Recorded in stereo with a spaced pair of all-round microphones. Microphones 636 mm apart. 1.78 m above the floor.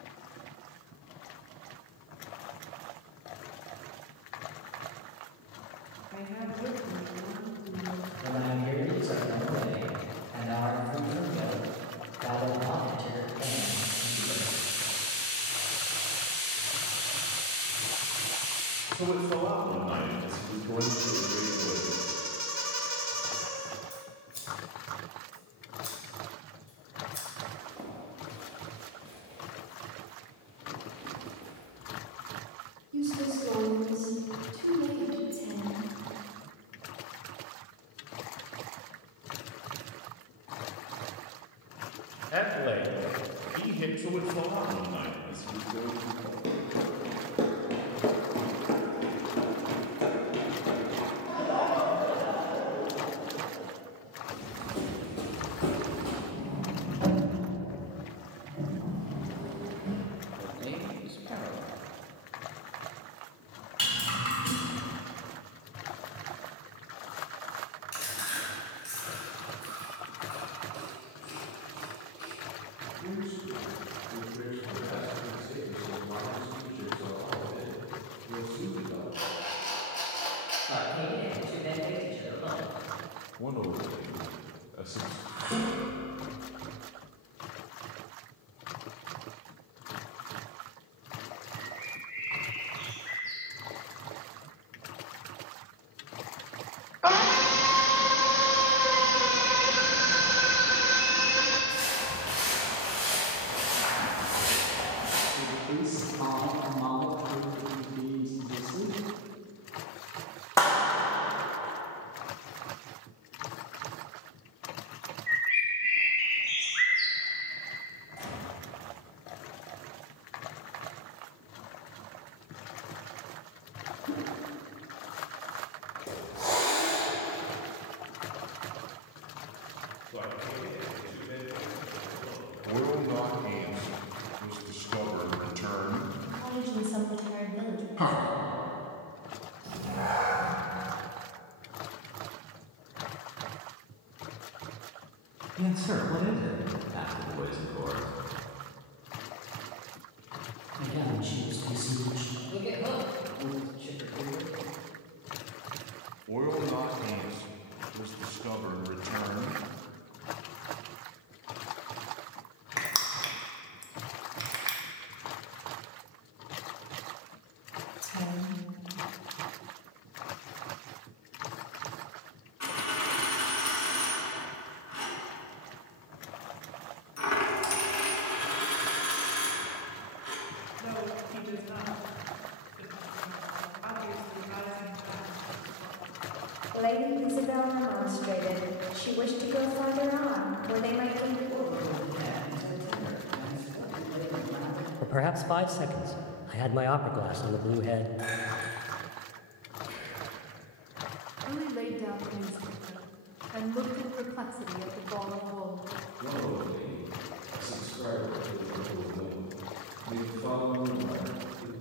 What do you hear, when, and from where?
6.1 s a woman speaking: 15° left (ahead or behind), 1.4 m
8.2 s a man speaking: 45° left (ahead or behind), 2 m
13.4 s frying: 20° left (ahead or behind), 1.2 m
18.9 s a man speaking: 55° right (ahead or behind), 1.1 m
20.8 s a squeak: 25° right (ahead or behind), 0.9 m
23.9 s scissors: 70° left (ahead or behind), 1.2 m
27.6 s a zipper: 10° right (ahead or behind), 1.5 m
32.9 s a woman speaking: 50° right (ahead or behind), 1.0 m
35.3 s a woman speaking: 25° right (ahead or behind), 1.6 m
42.3 s a man speaking: 60° left (ahead or behind), 1.0 m
44.0 s a man speaking: 15° left (ahead or behind), 0.9 m
46.2 s running footsteps: 25° right (ahead or behind), 1.9 m; by 51.1 s 45° left (ahead or behind), 2.5 m
51.3 s laughter: 10° left (ahead or behind), 0.6 m
54.3 s running footsteps: centre (ahead or behind), 2.5 m; by 56.2 s 35° left (ahead or behind), 2.5 m
56.4 s a sliding door: 10° right (ahead or behind), 2.5 m
60.4 s a man speaking: 10° right (ahead or behind), 0.8 m
63.8 s a rattle: 10° right (ahead or behind), 2 m
67.9 s chewing: 15° right (ahead or behind), 2.5 m
72.8 s a man speaking: 25° right (ahead or behind), 1.7 m
79.1 s an alarm clock: 10° left (ahead or behind), 1.4 m
80.7 s a man speaking: 35° left (ahead or behind), 2.5 m
83.4 s a man speaking: 55° left (ahead or behind), 0.7 m
85.3 s dishes clattering: 5° right (ahead or behind), 1.0 m
91.5 s a bird: 35° left (ahead or behind), 2.5 m
97.0 s a scream: 5° right (ahead or behind), 1.1 m
101.7 s footsteps: 30° left (ahead or behind), 2.0 m; by 105.3 s 25° left (ahead or behind), 5.5 m
105.4 s a woman speaking: 30° right (ahead or behind), 0.7 m
110.6 s a clap: 5° left (ahead or behind), 1.3 m
115.3 s a bird: 20° left (ahead or behind), 1.6 m
118.2 s a gunshot: 15° left (ahead or behind), 2 m
124.1 s a whoosh: 30° left (ahead or behind), 0.8 m
126.1 s a hiss: 5° left (ahead or behind), 1.7 m
130.1 s a man speaking: 20° left (ahead or behind), 1.7 m
132.7 s a man speaking: 55° right (ahead or behind), 0.7 m
136.2 s a woman speaking: 40° right (ahead or behind), 1.3 m
138.0 s laughter: 30° left (ahead or behind), 1.0 m
139.6 s a cat meowing: 15° right (ahead or behind), 1.4 m
145.6 s a man speaking: 5° right (ahead or behind), 0.8 m
150.8 s a man speaking: 35° left (ahead or behind), 1.7 m
152.5 s a man speaking: centre (ahead or behind), 3 m
156.3 s a man speaking: 40° right (ahead or behind), 0.6 m
162.8 s crushing: 5° right (ahead or behind), 0.6 m
168.0 s a woman speaking: 55° left (ahead or behind), 0.7 m
172.6 s a dropped coin: 25° left (ahead or behind), 1.1 m
178.2 s a dropped coin: 25° right (ahead or behind), 1.1 m
180.8 s a woman speaking: 25° right (ahead or behind), 1.2 m
186.7 s a woman speaking: 60° left (ahead or behind), 1.1 m
191.5 s a man speaking: 20° left (ahead or behind), 2.5 m
195.0 s a man speaking: 60° left (ahead or behind), 0.6 m
198.2 s a clink: 25° left (ahead or behind), 2 m
199.9 s whispering: 10° right (ahead or behind), 1.0 m
201.5 s a woman speaking: 5° right (ahead or behind), 0.8 m
206.2 s a man speaking: 10° left (ahead or behind), 2.5 m